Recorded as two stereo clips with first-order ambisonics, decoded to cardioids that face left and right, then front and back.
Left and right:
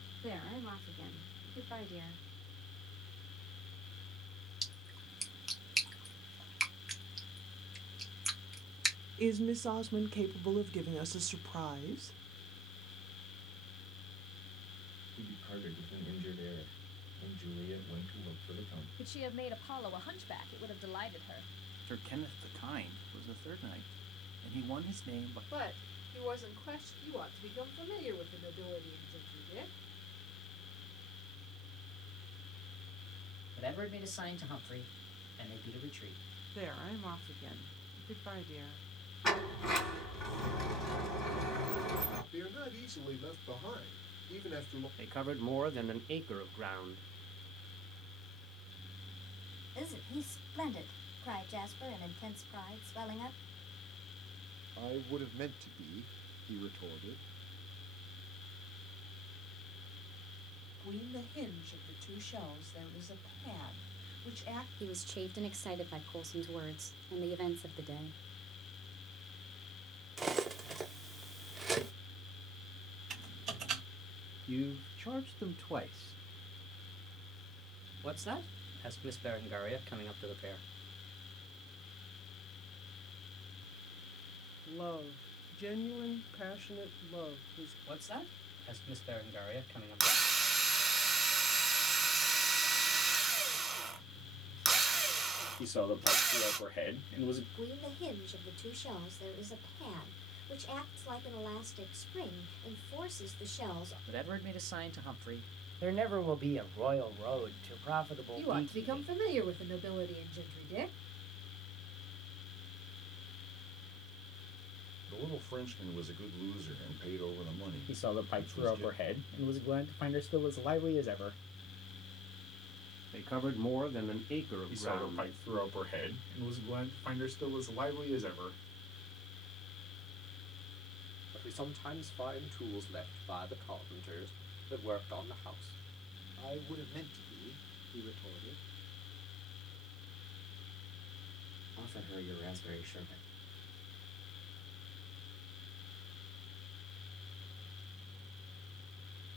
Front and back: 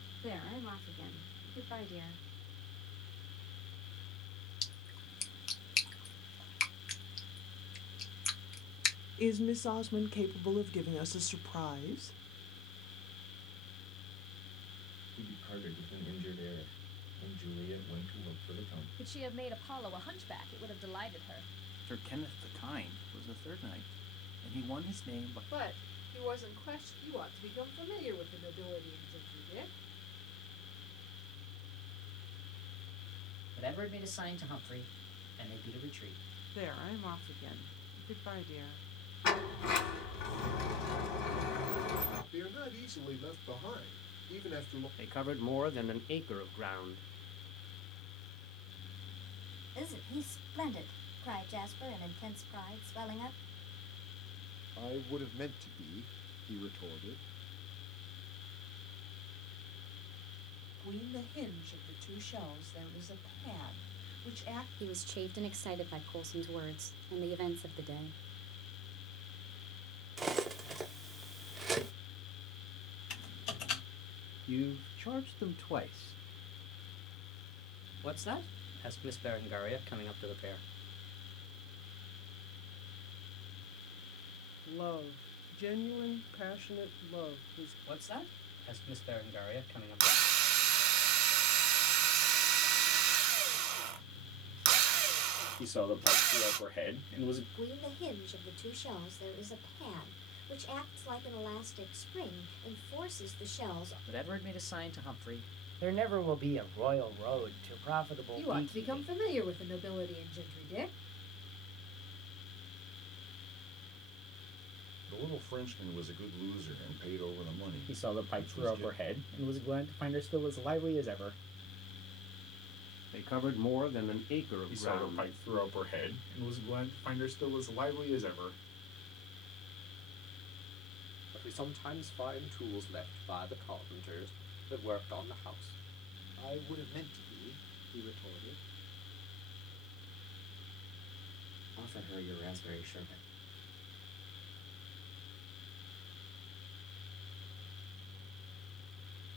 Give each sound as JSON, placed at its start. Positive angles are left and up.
{"t": 0.2, "sound": "a woman speaking", "azimuth_deg": 25, "distance_m": 3.0}
{"t": 4.6, "sound": "a splash", "azimuth_deg": -5, "distance_m": 1.0}
{"t": 9.2, "sound": "a woman speaking", "azimuth_deg": -35, "distance_m": 0.8}
{"t": 15.2, "sound": "a man speaking", "azimuth_deg": 10, "distance_m": 3.0}
{"t": 19.0, "sound": "a woman speaking", "azimuth_deg": 90, "distance_m": 0.7}
{"t": 21.9, "sound": "a man speaking", "azimuth_deg": -75, "distance_m": 0.8}
{"t": 25.5, "sound": "a woman speaking", "azimuth_deg": 15, "distance_m": 3.0}
{"t": 27.0, "sound": "a woman speaking", "azimuth_deg": 30, "distance_m": 1.6}
{"t": 33.6, "sound": "a man speaking", "azimuth_deg": 30, "distance_m": 3.0}
{"t": 36.5, "sound": "a woman speaking", "azimuth_deg": -10, "distance_m": 0.8}
{"t": 39.2, "sound": "a sliding door", "azimuth_deg": 10, "distance_m": 3.5}
{"t": 42.3, "sound": "a man speaking", "azimuth_deg": 20, "distance_m": 3.0}
{"t": 45.0, "sound": "a man speaking", "azimuth_deg": -35, "distance_m": 0.7}
{"t": 49.8, "sound": "a woman speaking", "azimuth_deg": 30, "distance_m": 3.0}
{"t": 54.8, "sound": "a man speaking", "azimuth_deg": -70, "distance_m": 0.6}
{"t": 60.8, "sound": "a woman speaking", "azimuth_deg": 35, "distance_m": 3.0}
{"t": 64.8, "sound": "a woman speaking", "azimuth_deg": -155, "distance_m": 0.7}
{"t": 70.2, "sound": "cutlery clinking", "azimuth_deg": -135, "distance_m": 0.5}
{"t": 73.1, "sound": "typing on a keyboard", "azimuth_deg": -30, "distance_m": 1.3}
{"t": 74.5, "sound": "a man speaking", "azimuth_deg": -5, "distance_m": 0.7}
{"t": 78.0, "sound": "a man speaking", "azimuth_deg": -20, "distance_m": 1.0}
{"t": 84.7, "sound": "a woman speaking", "azimuth_deg": 10, "distance_m": 0.6}
{"t": 87.9, "sound": "a man speaking", "azimuth_deg": 20, "distance_m": 3.5}
{"t": 90.0, "sound": "a drill", "azimuth_deg": -165, "distance_m": 1.0}
{"t": 95.6, "sound": "a man speaking", "azimuth_deg": 55, "distance_m": 2.5}
{"t": 97.5, "sound": "a woman speaking", "azimuth_deg": 10, "distance_m": 3.0}
{"t": 104.1, "sound": "a man speaking", "azimuth_deg": -65, "distance_m": 0.7}
{"t": 105.8, "sound": "a man speaking", "azimuth_deg": -145, "distance_m": 0.9}
{"t": 108.4, "sound": "a woman speaking", "azimuth_deg": -70, "distance_m": 1.5}
{"t": 115.1, "sound": "a man speaking", "azimuth_deg": -150, "distance_m": 0.8}
{"t": 117.9, "sound": "a man speaking", "azimuth_deg": 100, "distance_m": 0.5}
{"t": 123.1, "sound": "a man speaking", "azimuth_deg": -10, "distance_m": 0.8}
{"t": 124.7, "sound": "a man speaking", "azimuth_deg": 5, "distance_m": 2.5}
{"t": 131.3, "sound": "a man speaking", "azimuth_deg": 10, "distance_m": 1.6}
{"t": 136.4, "sound": "a man speaking", "azimuth_deg": 0, "distance_m": 1.7}
{"t": 141.8, "sound": "a man speaking", "azimuth_deg": 20, "distance_m": 3.0}